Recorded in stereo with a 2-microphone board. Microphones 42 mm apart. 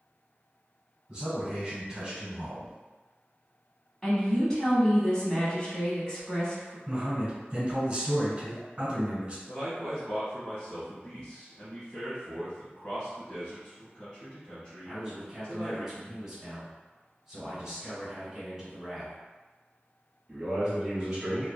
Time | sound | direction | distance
1.1 | a man speaking | 25° right (ahead or behind) | 1.2 m
4.0 | a woman speaking | 20° left (ahead or behind) | 1.1 m
6.9 | a man speaking | 25° right (ahead or behind) | 1.2 m
9.5 | a man speaking | 20° left (ahead or behind) | 1.1 m
14.8 | a man speaking | 15° right (ahead or behind) | 1.4 m
20.3 | a man speaking | 10° right (ahead or behind) | 1.6 m